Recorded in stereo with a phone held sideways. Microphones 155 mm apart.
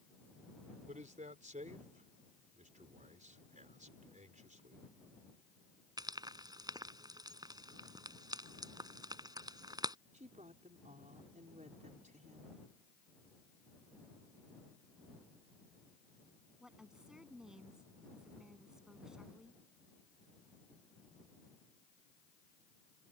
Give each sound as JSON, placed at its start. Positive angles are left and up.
{"t": 0.9, "sound": "a man speaking", "side_deg": -55}
{"t": 6.0, "sound": "frying", "side_deg": -25}
{"t": 10.1, "sound": "a woman speaking", "side_deg": -50}
{"t": 16.6, "sound": "a woman speaking", "side_deg": -5}